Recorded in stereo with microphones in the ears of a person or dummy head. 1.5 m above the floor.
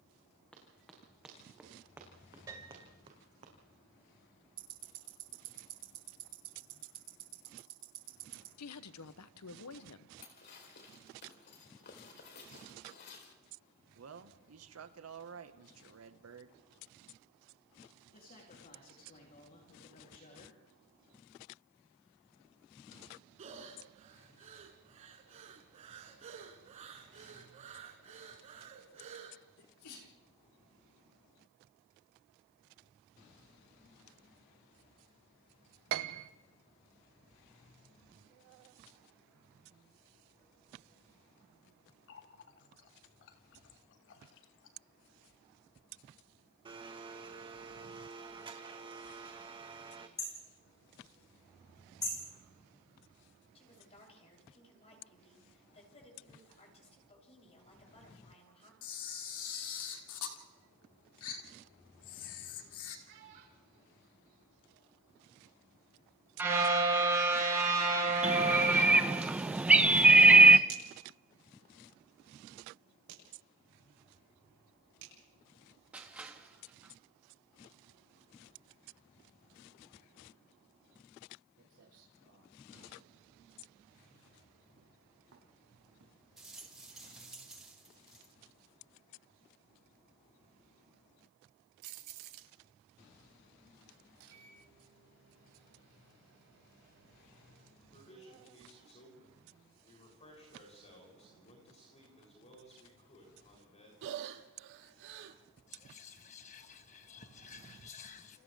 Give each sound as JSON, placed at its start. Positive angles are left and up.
{"t": 0.5, "sound": "running footsteps", "side_deg": 5, "distance_m": 6.5}
{"t": 2.5, "sound": "a piano", "side_deg": -20, "distance_m": 5.5}
{"t": 4.6, "sound": "ticking", "side_deg": -65, "distance_m": 4.0}
{"t": 8.6, "sound": "a woman speaking", "side_deg": 85, "distance_m": 1.0}
{"t": 10.2, "sound": "dishes clattering", "side_deg": 55, "distance_m": 4.5}
{"t": 13.9, "sound": "a man speaking", "side_deg": -75, "distance_m": 1.7}
{"t": 18.1, "sound": "a man speaking", "side_deg": 45, "distance_m": 3.5}
{"t": 23.4, "sound": "breathing", "side_deg": -35, "distance_m": 2.5}
{"t": 29.6, "sound": "a sneeze", "side_deg": 75, "distance_m": 4.0}
{"t": 35.9, "sound": "a piano", "side_deg": -65, "distance_m": 0.9}
{"t": 42.1, "sound": "a running tap", "side_deg": 65, "distance_m": 1.9}
{"t": 46.6, "sound": "a blender", "side_deg": -25, "distance_m": 1.7}
{"t": 50.2, "sound": "hammering", "side_deg": 20, "distance_m": 3.0}
{"t": 53.5, "sound": "a woman speaking", "side_deg": 35, "distance_m": 8.5}
{"t": 58.8, "sound": "a camera shutter", "side_deg": 75, "distance_m": 2.5}
{"t": 63.1, "sound": "a child speaking", "side_deg": -75, "distance_m": 5.5}
{"t": 66.4, "sound": "a car horn", "side_deg": -10, "distance_m": 8.0}
{"t": 68.2, "sound": "a bird", "side_deg": -5, "distance_m": 0.9}
{"t": 70.7, "sound": "a finger snap", "side_deg": -70, "distance_m": 8.5}
{"t": 75.9, "sound": "crushing", "side_deg": -5, "distance_m": 1.2}
{"t": 81.6, "sound": "footsteps", "side_deg": -65, "distance_m": 7.0}
{"t": 86.4, "sound": "a rattle", "side_deg": -5, "distance_m": 7.0}
{"t": 91.8, "sound": "keys jangling", "side_deg": -45, "distance_m": 1.1}
{"t": 94.2, "sound": "a microwave", "side_deg": -70, "distance_m": 7.5}
{"t": 97.8, "sound": "a man speaking", "side_deg": 30, "distance_m": 8.5}
{"t": 104.0, "sound": "breathing", "side_deg": -65, "distance_m": 1.7}
{"t": 105.7, "sound": "whispering", "side_deg": 40, "distance_m": 1.7}